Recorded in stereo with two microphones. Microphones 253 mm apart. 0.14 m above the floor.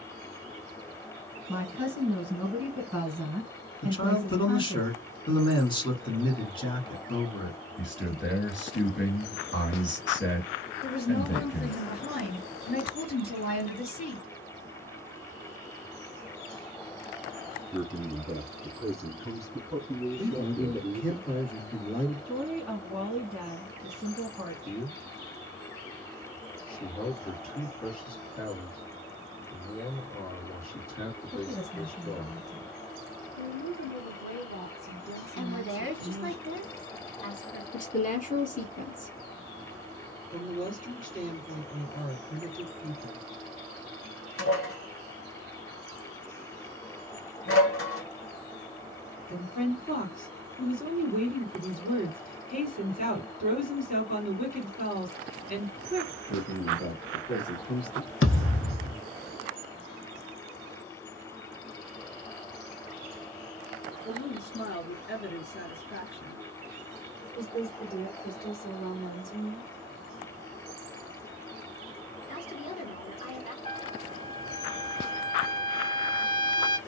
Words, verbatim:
My cousin knows nobody but Balzac. The child put on the shirt, and the man slipped the knitted jacket over it. He stood there, stooping, eyes set. There was no room for him behind, and I told him to lie under the seat. Jerking back, the person comes to puppy in the campfires has been lighted. The story of Wally Dad, the Simple Heart. Here, she held her two precious talons in one arm while she tapped the base of her skull. They were moving over gray rocks and dense. And were theirs just like this? Ask her. It's the natural sequence. From the Western standpoint, we are a primitive people. Then friend Fox, who was only waiting for these words, hastens out, throws himself on the wicked fowls, and quick. Jerking them back, the person comes to. Balloon smiled with evident satisfaction. Is this the dear crystal so well known to me? As to the other matter, I am at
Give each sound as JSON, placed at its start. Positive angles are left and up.
{"t": 1.5, "sound": "a woman speaking", "side_deg": -10, "distance_m": 1.2}
{"t": 3.8, "sound": "a man speaking", "side_deg": 20, "distance_m": 1.2}
{"t": 7.8, "sound": "a man speaking", "side_deg": 50, "distance_m": 1.9}
{"t": 10.8, "sound": "a woman speaking", "side_deg": 40, "distance_m": 2.5}
{"t": 17.7, "sound": "a man speaking", "side_deg": -10, "distance_m": 1.1}
{"t": 20.2, "sound": "a man speaking", "side_deg": 35, "distance_m": 1.4}
{"t": 22.3, "sound": "a woman speaking", "side_deg": -5, "distance_m": 1.7}
{"t": 24.6, "sound": "a man speaking", "side_deg": 35, "distance_m": 1.3}
{"t": 31.3, "sound": "a woman speaking", "side_deg": 0, "distance_m": 2.0}
{"t": 33.4, "sound": "a woman speaking", "side_deg": 25, "distance_m": 1.8}
{"t": 35.4, "sound": "a woman speaking", "side_deg": 20, "distance_m": 1.2}
{"t": 37.7, "sound": "a woman speaking", "side_deg": 30, "distance_m": 1.3}
{"t": 40.3, "sound": "a woman speaking", "side_deg": 30, "distance_m": 1.8}
{"t": 44.4, "sound": "dishes clattering", "side_deg": 60, "distance_m": 1.5}
{"t": 49.3, "sound": "a woman speaking", "side_deg": 35, "distance_m": 1.9}
{"t": 56.3, "sound": "a man speaking", "side_deg": 20, "distance_m": 1.3}
{"t": 58.2, "sound": "a thud", "side_deg": 55, "distance_m": 0.9}
{"t": 64.0, "sound": "a woman speaking", "side_deg": 45, "distance_m": 2.0}
{"t": 67.3, "sound": "a woman speaking", "side_deg": 35, "distance_m": 2.0}
{"t": 72.3, "sound": "a woman speaking", "side_deg": 30, "distance_m": 1.6}
{"t": 73.6, "sound": "a trumpet", "side_deg": 20, "distance_m": 2.0}